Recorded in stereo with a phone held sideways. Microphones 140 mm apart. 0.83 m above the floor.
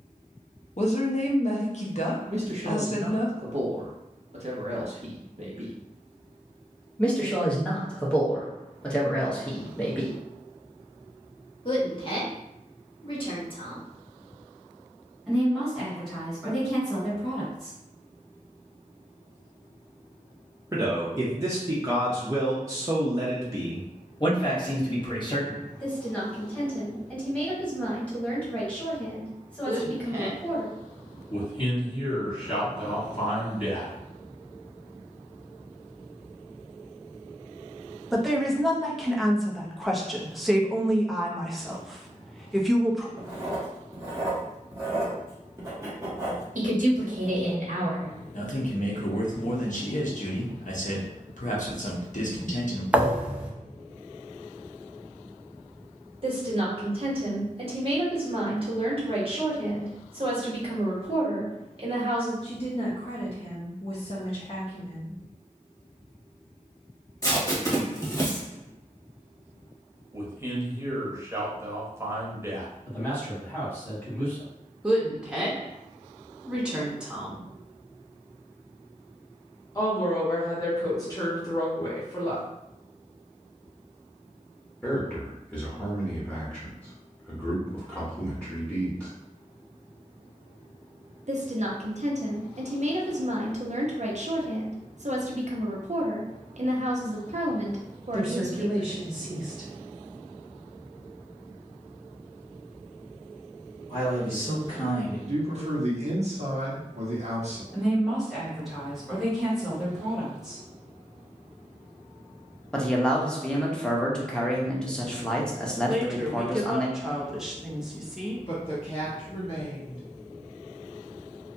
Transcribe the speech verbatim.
Was her name Mahikida? Mister Shaw is not a bore, whatever else he may be. Mister Shaw is not a bore, whatever else he may be. Wouldn't it? Returned Tom. And they must advertise, or they can't sell their products. Rideau, if this be God's will, so let it be. One fact seems to be pretty certain. This did not content him, and he made up his mind to learn to write shorthand, so as to become a reporter. Within here shalt thou find death. But there is none that can answer that question, save only I myself. If you will... You could duplicate it in an hour. Nothing can make her worth more than she is, Judy. I said, perhaps with some discontent in him. This did not content him, and he made up his mind to learn to write shorthand, so as to become a reporter in the house. She did not credit him with so much acumen. Within here shalt thou find death. But the master of the house said to Musa, Good intent, returned Tom. All, moreover, had their coats turned the wrong way for love. Character is a harmony of actions, a group of complementary deeds. This did not content him, and he made up his mind to learn to write shorthand, so as to become a reporter in the Houses of Parliament for their circulation ceased. While I was so kind. Do you prefer the inside or the outside? And they must advertise, or they can't sell their products. But he allowed his vehement fervor to carry him into such flights as left Later, the reporters unable. Childish things, you see. But the cat remained.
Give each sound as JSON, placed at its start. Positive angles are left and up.
{"t": 0.8, "sound": "a woman speaking", "side_deg": 55, "distance_m": 0.6}
{"t": 2.3, "sound": "a man speaking", "side_deg": -55, "distance_m": 0.8}
{"t": 7.0, "sound": "a man speaking", "side_deg": 10, "distance_m": 0.7}
{"t": 11.7, "sound": "a woman speaking", "side_deg": 40, "distance_m": 1.0}
{"t": 15.3, "sound": "a woman speaking", "side_deg": 0, "distance_m": 1.8}
{"t": 20.7, "sound": "a man speaking", "side_deg": -25, "distance_m": 0.5}
{"t": 24.2, "sound": "a man speaking", "side_deg": 35, "distance_m": 1.0}
{"t": 25.8, "sound": "a woman speaking", "side_deg": 10, "distance_m": 1.2}
{"t": 29.6, "sound": "a woman speaking", "side_deg": -20, "distance_m": 0.8}
{"t": 31.3, "sound": "a man speaking", "side_deg": 35, "distance_m": 1.1}
{"t": 38.1, "sound": "a woman speaking", "side_deg": 0, "distance_m": 0.6}
{"t": 43.2, "sound": "writing", "side_deg": -20, "distance_m": 0.8}
{"t": 46.5, "sound": "a woman speaking", "side_deg": -70, "distance_m": 1.1}
{"t": 48.3, "sound": "a man speaking", "side_deg": 65, "distance_m": 0.7}
{"t": 52.9, "sound": "a thud", "side_deg": -10, "distance_m": 0.6}
{"t": 56.2, "sound": "a woman speaking", "side_deg": -40, "distance_m": 1.1}
{"t": 62.4, "sound": "a woman speaking", "side_deg": 45, "distance_m": 0.7}
{"t": 67.2, "sound": "tape being pulled", "side_deg": 25, "distance_m": 0.9}
{"t": 70.1, "sound": "a man speaking", "side_deg": -20, "distance_m": 0.7}
{"t": 72.8, "sound": "a man speaking", "side_deg": 15, "distance_m": 1.6}
{"t": 74.8, "sound": "a woman speaking", "side_deg": -5, "distance_m": 0.6}
{"t": 79.8, "sound": "a woman speaking", "side_deg": 25, "distance_m": 0.9}
{"t": 84.8, "sound": "a man speaking", "side_deg": 5, "distance_m": 0.7}
{"t": 91.3, "sound": "a woman speaking", "side_deg": -55, "distance_m": 0.6}
{"t": 98.1, "sound": "a woman speaking", "side_deg": -5, "distance_m": 1.6}
{"t": 103.9, "sound": "a man speaking", "side_deg": 30, "distance_m": 1.6}
{"t": 105.3, "sound": "a man speaking", "side_deg": -50, "distance_m": 0.8}
{"t": 107.7, "sound": "a woman speaking", "side_deg": 0, "distance_m": 1.3}
{"t": 112.7, "sound": "a man speaking", "side_deg": 5, "distance_m": 0.6}
{"t": 115.9, "sound": "a woman speaking", "side_deg": -5, "distance_m": 0.6}
{"t": 118.5, "sound": "a woman speaking", "side_deg": 35, "distance_m": 1.2}